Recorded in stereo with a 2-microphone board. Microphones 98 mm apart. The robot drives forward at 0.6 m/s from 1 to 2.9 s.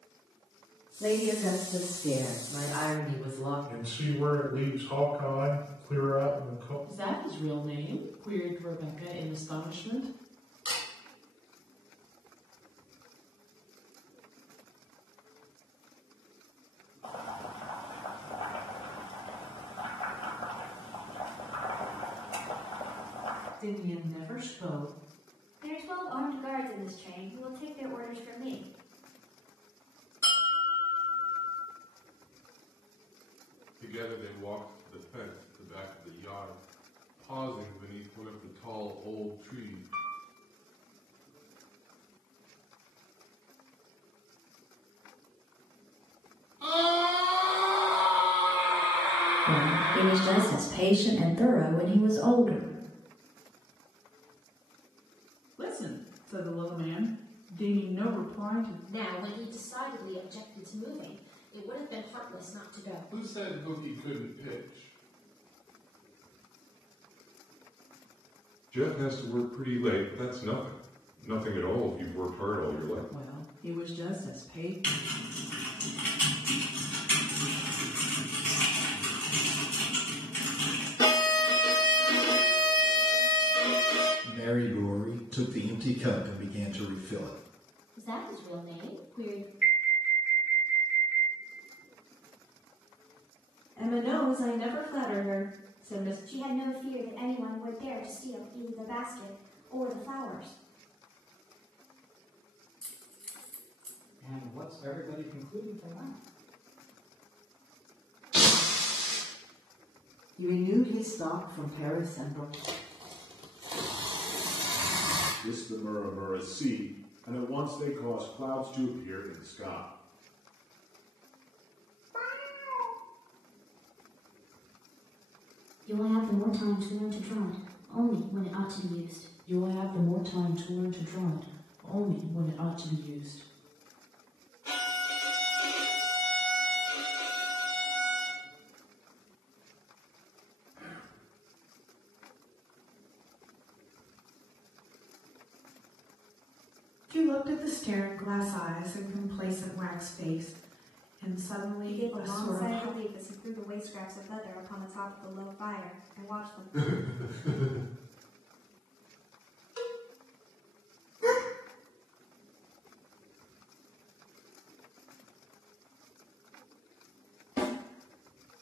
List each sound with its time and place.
1.0 s a woman speaking: 15° left (ahead or behind), 1.1 m; by 3.6 s 10° left (ahead or behind), 1.3 m
3.7 s a man speaking: 15° right (ahead or behind), 1.4 m
6.9 s a woman speaking: 20° right (ahead or behind), 1.0 m
10.7 s a camera shutter: 55° left (ahead or behind), 1.3 m
17.0 s boiling: 85° left, 0.6 m
23.6 s a woman speaking: 30° right (ahead or behind), 1.2 m
25.6 s a woman speaking: 15° right (ahead or behind), 1.2 m
30.2 s a bell: 20° left (ahead or behind), 1.6 m
33.8 s a man speaking: 15° left (ahead or behind), 1.1 m
39.9 s a piano: 45° right (ahead or behind), 0.8 m
46.6 s a scream: 25° right (ahead or behind), 1.8 m
49.5 s a woman speaking: 20° right (ahead or behind), 1.0 m
55.6 s a woman speaking: 15° left (ahead or behind), 1.2 m
58.9 s a woman speaking: 40° left (ahead or behind), 1.6 m
63.1 s a man speaking: 45° left (ahead or behind), 2.0 m
68.7 s a man speaking: 10° left (ahead or behind), 1.3 m
73.1 s a woman speaking: 20° left (ahead or behind), 1.1 m
74.8 s typing on a keyboard: 15° left (ahead or behind), 1.2 m
81.0 s a violin: 45° left (ahead or behind), 1.0 m
84.2 s a man speaking: 20° right (ahead or behind), 1.2 m
88.0 s a woman speaking: 30° left (ahead or behind), 1.1 m
89.6 s an alarm: 15° right (ahead or behind), 1.1 m
93.8 s a woman speaking: 25° left (ahead or behind), 1.1 m
96.3 s a woman speaking: 5° left (ahead or behind), 1.0 m
102.8 s keys jangling: 5° left (ahead or behind), 0.7 m
104.2 s a man speaking: 5° right (ahead or behind), 1.6 m
108.3 s breaking glass: centre (ahead or behind), 1.5 m
110.4 s a man speaking: 40° left (ahead or behind), 1.3 m
112.5 s tearing paper: 60° right (ahead or behind), 0.6 m
115.4 s a man speaking: 35° left (ahead or behind), 1.3 m
122.1 s a cat meowing: 40° left (ahead or behind), 0.7 m
125.9 s a woman speaking: 20° right (ahead or behind), 1.8 m
129.5 s a woman speaking: 10° right (ahead or behind), 1.8 m
134.7 s a violin: 25° left (ahead or behind), 1.8 m
140.7 s whispering: 25° right (ahead or behind), 1.6 m
147.1 s a woman speaking: 20° right (ahead or behind), 1.1 m
151.9 s a woman speaking: 20° left (ahead or behind), 1.1 m
156.7 s laughter: 20° left (ahead or behind), 1.9 m
159.8 s a cowbell: 40° right (ahead or behind), 0.7 m
161.2 s a gasp: 40° left (ahead or behind), 0.9 m
167.6 s a snare drum: 30° right (ahead or behind), 1.2 m